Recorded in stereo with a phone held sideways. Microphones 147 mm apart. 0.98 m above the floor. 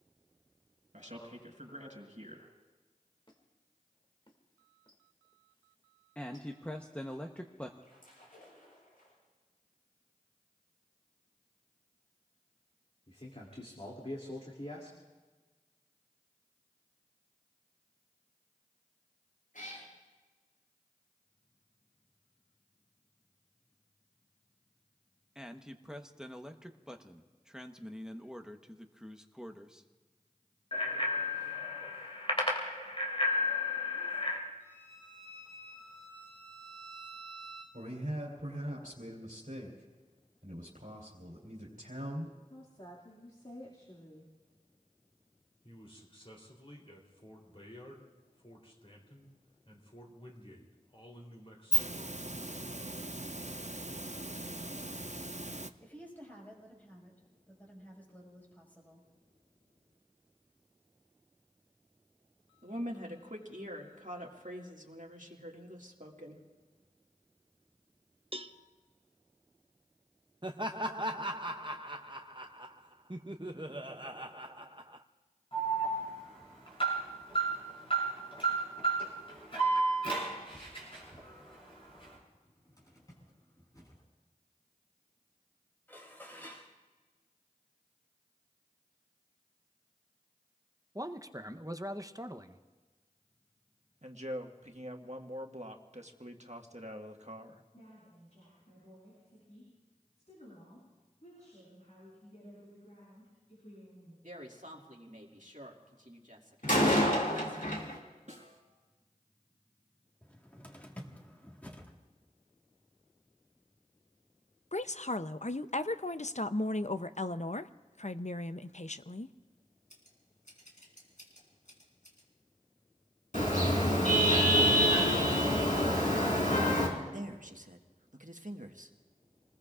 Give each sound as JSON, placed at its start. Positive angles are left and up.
{"t": 0.9, "sound": "a man speaking", "side_deg": -55, "distance_m": 5.0}
{"t": 3.3, "sound": "a squeak", "side_deg": 35, "distance_m": 2.0}
{"t": 6.2, "sound": "a man speaking", "side_deg": 10, "distance_m": 0.8}
{"t": 7.8, "sound": "a splash", "side_deg": 80, "distance_m": 9.0}
{"t": 13.1, "sound": "a man speaking", "side_deg": 45, "distance_m": 2.5}
{"t": 19.5, "sound": "a cat meowing", "side_deg": 65, "distance_m": 8.5}
{"t": 25.4, "sound": "a man speaking", "side_deg": -5, "distance_m": 1.0}
{"t": 30.7, "sound": "a bicycle bell", "side_deg": 45, "distance_m": 3.0}
{"t": 34.6, "sound": "a violin", "side_deg": 15, "distance_m": 4.5}
{"t": 37.7, "sound": "a man speaking", "side_deg": -65, "distance_m": 3.5}
{"t": 42.5, "sound": "a woman speaking", "side_deg": 35, "distance_m": 2.0}
{"t": 45.6, "sound": "a man speaking", "side_deg": 40, "distance_m": 3.0}
{"t": 51.7, "sound": "a hiss", "side_deg": -55, "distance_m": 0.6}
{"t": 55.8, "sound": "a woman speaking", "side_deg": 10, "distance_m": 5.5}
{"t": 62.6, "sound": "a woman speaking", "side_deg": -60, "distance_m": 2.0}
{"t": 68.3, "sound": "a cowbell", "side_deg": -40, "distance_m": 0.6}
{"t": 70.4, "sound": "laughter", "side_deg": -35, "distance_m": 0.5}
{"t": 75.5, "sound": "an alarm", "side_deg": 40, "distance_m": 7.0}
{"t": 82.3, "sound": "a cupboard door", "side_deg": 25, "distance_m": 5.5}
{"t": 85.9, "sound": "dishes clattering", "side_deg": 15, "distance_m": 3.5}
{"t": 91.0, "sound": "a man speaking", "side_deg": -25, "distance_m": 0.7}
{"t": 94.0, "sound": "a man speaking", "side_deg": -55, "distance_m": 1.4}
{"t": 97.7, "sound": "a woman speaking", "side_deg": 55, "distance_m": 8.5}
{"t": 104.2, "sound": "a woman speaking", "side_deg": -60, "distance_m": 2.0}
{"t": 106.6, "sound": "a door slam", "side_deg": 70, "distance_m": 2.5}
{"t": 108.3, "sound": "a snare drum", "side_deg": -55, "distance_m": 5.0}
{"t": 110.2, "sound": "a cupboard door", "side_deg": 10, "distance_m": 1.5}
{"t": 114.7, "sound": "a woman speaking", "side_deg": 55, "distance_m": 0.6}
{"t": 119.9, "sound": "scissors", "side_deg": 60, "distance_m": 3.0}
{"t": 123.3, "sound": "a car horn", "side_deg": 60, "distance_m": 4.0}
{"t": 127.0, "sound": "a man speaking", "side_deg": -65, "distance_m": 1.3}